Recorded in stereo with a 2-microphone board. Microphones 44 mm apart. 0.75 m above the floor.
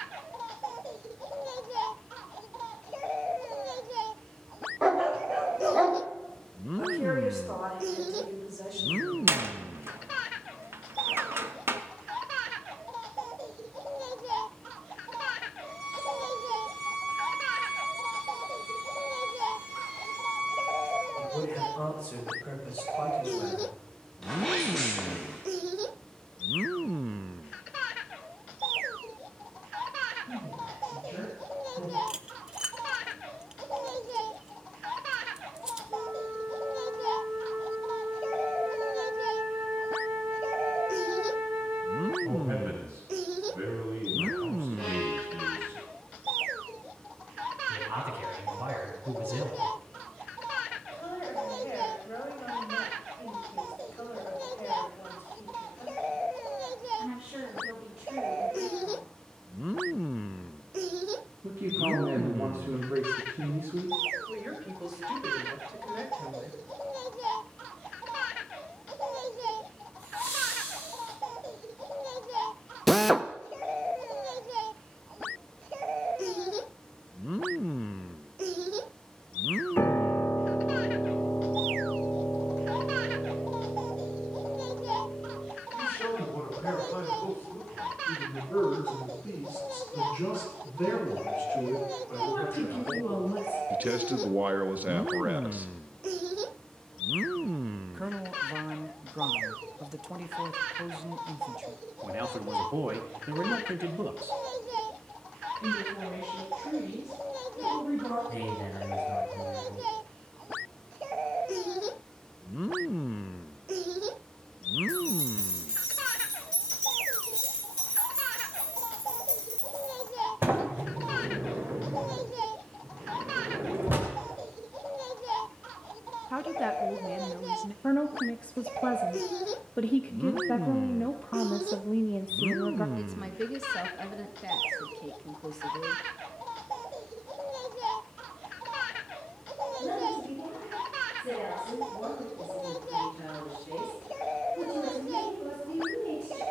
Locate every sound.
4.8 s a dog barking: 15° right (ahead or behind), 1.3 m
6.8 s a woman speaking: centre (ahead or behind), 3.5 m
9.3 s a door slam: 65° right (ahead or behind), 0.8 m
15.6 s a violin: 10° right (ahead or behind), 4.5 m
21.2 s a man speaking: 25° left (ahead or behind), 4.5 m
24.2 s a sneeze: 5° left (ahead or behind), 1.7 m
30.3 s a woman speaking: 15° left (ahead or behind), 7.5 m
32.1 s cutlery clinking: 20° right (ahead or behind), 0.6 m
35.9 s a flute: 55° right (ahead or behind), 1.3 m
42.2 s a man speaking: 80° right, 5 m
44.8 s a violin: 10° left (ahead or behind), 7.5 m
47.7 s a man speaking: 45° right (ahead or behind), 6.5 m
50.9 s a woman speaking: 60° left (ahead or behind), 3.5 m
57.0 s a woman speaking: 15° right (ahead or behind), 3.5 m
61.4 s a man speaking: 60° right (ahead or behind), 2 m
64.3 s a woman speaking: 10° right (ahead or behind), 3 m
70.0 s laughter: 45° left (ahead or behind), 8.5 m
72.9 s a drill: 5° left (ahead or behind), 0.5 m
79.8 s a piano: 70° left (ahead or behind), 1.2 m
85.7 s a man speaking: 40° left (ahead or behind), 6 m
88.1 s a man speaking: 30° left (ahead or behind), 9 m
92.2 s a woman speaking: 50° left (ahead or behind), 7.5 m
93.7 s a man speaking: 35° right (ahead or behind), 0.9 m
97.9 s a man speaking: 10° right (ahead or behind), 0.9 m
102.0 s a man speaking: 55° right (ahead or behind), 1.6 m
105.6 s a woman speaking: 15° left (ahead or behind), 6.5 m
108.3 s a man speaking: 40° left (ahead or behind), 7 m
114.9 s keys jangling: 15° left (ahead or behind), 6 m
120.4 s a sliding door: 55° right (ahead or behind), 2 m
126.3 s a woman speaking: centre (ahead or behind), 0.7 m
127.8 s a woman speaking: 25° left (ahead or behind), 0.6 m
133.0 s a woman speaking: 15° left (ahead or behind), 1.0 m
139.8 s a woman speaking: 30° left (ahead or behind), 8.5 m